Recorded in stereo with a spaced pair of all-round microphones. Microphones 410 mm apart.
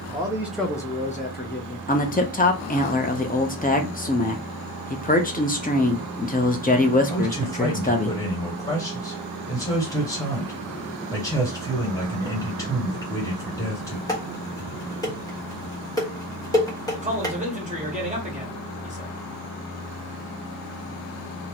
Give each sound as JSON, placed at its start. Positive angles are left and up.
{"t": 0.1, "sound": "a man speaking", "side_deg": -10, "distance_m": 0.7}
{"t": 1.9, "sound": "a man speaking", "side_deg": 20, "distance_m": 0.5}
{"t": 7.1, "sound": "a man speaking", "side_deg": 5, "distance_m": 1.5}
{"t": 14.1, "sound": "dishes clattering", "side_deg": 10, "distance_m": 1.2}
{"t": 16.9, "sound": "a man speaking", "side_deg": -15, "distance_m": 1.3}